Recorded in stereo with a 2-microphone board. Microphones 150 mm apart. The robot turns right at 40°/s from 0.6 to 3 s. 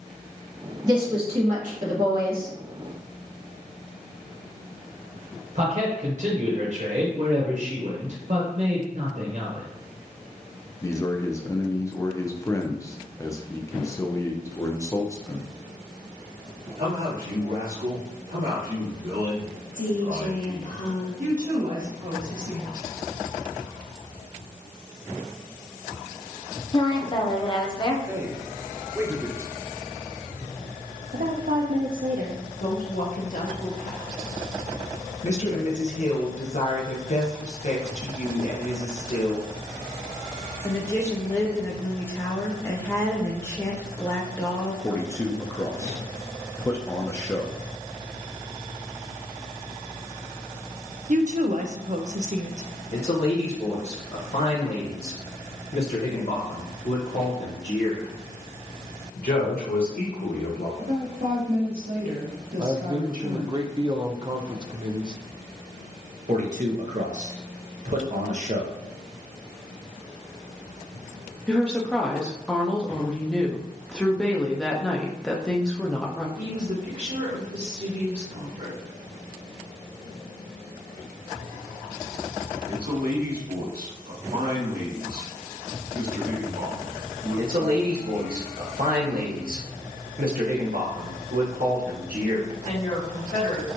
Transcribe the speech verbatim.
This was too much for the boys. Paquette continued her trade wherever she went, but made nothing of it. These are his enemies or his friends, as he conciliates or insults them. Come out, you rascal. Come out, you villain. D J and Han. You too, I suppose, you Not better that I was there for you. Wait a minute. About five minutes later, both walking down the path. Mister and Missus Hill desire their best respect to you and Missus Still. The magician lived in a gloomy tower and had an enchanted black dog. forty-two across. Put on a show. You too, I suppose, have seen it. It's a lady's voice, a fine lady's. Mister Higginbotham, who had called him, jeered. Judge was equally applauded. About five minutes later, I've been through a great deal on conference committees. forty-two across. Put on a show. To her surprise, Arnold already knew, through Bailey that night, that things were not right. He was the picture of the studious comfort. It's a lady's voice, a fine lady's. Mister Higginbotham. It's a lady's voice, a fine lady's. Mister Higginbotham, who had called him, jeered. And your confederate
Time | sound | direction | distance
0.8 | a woman speaking | 155° right | 1.8 m
5.5 | a man speaking | 55° right (ahead or behind) | 1.1 m
10.8 | a man speaking | 20° left (ahead or behind) | 0.6 m
16.8 | a man speaking | 70° right (ahead or behind) | 2.5 m
19.7 | a woman speaking | 60° left (ahead or behind) | 1.3 m
21.2 | a woman speaking | 60° right (ahead or behind) | 1.9 m
26.7 | a woman speaking | 35° left (ahead or behind) | 0.8 m
28.1 | a man speaking | 20° right (ahead or behind) | 0.8 m
31.1 | a woman speaking | 75° right (ahead or behind) | 0.6 m
32.6 | a woman speaking | 60° left (ahead or behind) | 0.9 m
35.2 | a woman speaking | 50° left (ahead or behind) | 1.0 m
40.6 | a woman speaking | 20° left (ahead or behind) | 1.1 m
44.8 | a man speaking | 20° left (ahead or behind) | 0.6 m
51.1 | a woman speaking | 55° right (ahead or behind) | 0.6 m
52.9 | a man speaking | 60° left (ahead or behind) | 1.5 m
59.1 | a man speaking | 80° left | 1.8 m
60.8 | a woman speaking | 75° right (ahead or behind) | 1.8 m
62.6 | a man speaking | 30° right (ahead or behind) | 0.5 m
66.3 | a man speaking | 55° right (ahead or behind) | 1.0 m
71.5 | a woman speaking | 5° left (ahead or behind) | 0.6 m
76.4 | a woman speaking | 65° right (ahead or behind) | 2.5 m
82.7 | a man speaking | 75° right (ahead or behind) | 1.7 m
87.4 | a man speaking | 85° right | 1.6 m
92.7 | a woman speaking | 90° left | 2 m